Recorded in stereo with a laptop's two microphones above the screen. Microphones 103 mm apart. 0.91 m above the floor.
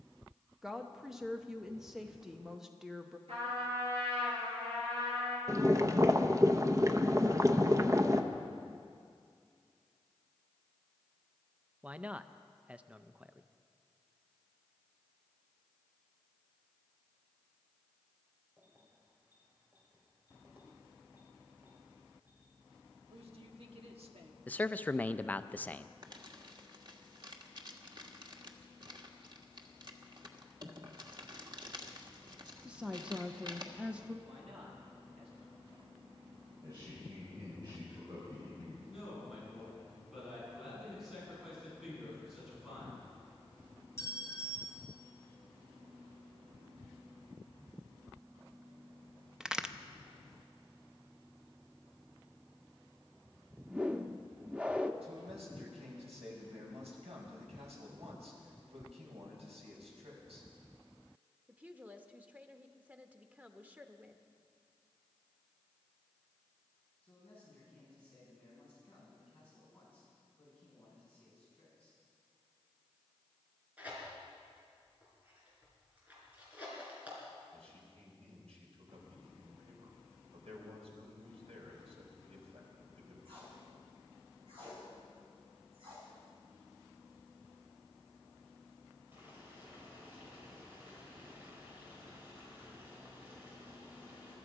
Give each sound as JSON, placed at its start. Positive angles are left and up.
{"t": 0.6, "sound": "a woman speaking", "side_deg": -5, "distance_m": 0.9}
{"t": 3.3, "sound": "a trumpet", "side_deg": -70, "distance_m": 5.5}
{"t": 5.5, "sound": "boiling", "side_deg": -30, "distance_m": 0.9}
{"t": 11.8, "sound": "a man speaking", "side_deg": -10, "distance_m": 0.6}
{"t": 18.6, "sound": "keys jangling", "side_deg": -20, "distance_m": 3.0}
{"t": 23.1, "sound": "a woman speaking", "side_deg": -70, "distance_m": 1.5}
{"t": 24.5, "sound": "a man speaking", "side_deg": 15, "distance_m": 0.5}
{"t": 26.0, "sound": "crumpling", "side_deg": -45, "distance_m": 1.5}
{"t": 32.6, "sound": "a woman speaking", "side_deg": -10, "distance_m": 0.9}
{"t": 34.2, "sound": "a man speaking", "side_deg": -85, "distance_m": 8.0}
{"t": 36.6, "sound": "a man speaking", "side_deg": -45, "distance_m": 5.0}
{"t": 38.9, "sound": "a man speaking", "side_deg": -5, "distance_m": 8.5}
{"t": 44.0, "sound": "a clink", "side_deg": 30, "distance_m": 1.3}
{"t": 49.4, "sound": "a crack", "side_deg": -5, "distance_m": 0.7}
{"t": 53.7, "sound": "a whoosh", "side_deg": -10, "distance_m": 0.9}
{"t": 55.0, "sound": "a man speaking", "side_deg": -85, "distance_m": 5.0}
{"t": 61.5, "sound": "a woman speaking", "side_deg": -15, "distance_m": 1.2}
{"t": 67.0, "sound": "a man speaking", "side_deg": 15, "distance_m": 7.0}
{"t": 73.8, "sound": "tearing paper", "side_deg": -15, "distance_m": 4.0}
{"t": 77.5, "sound": "a man speaking", "side_deg": -80, "distance_m": 4.0}
{"t": 83.2, "sound": "tape being pulled", "side_deg": -60, "distance_m": 6.0}
{"t": 89.1, "sound": "boiling", "side_deg": -20, "distance_m": 3.5}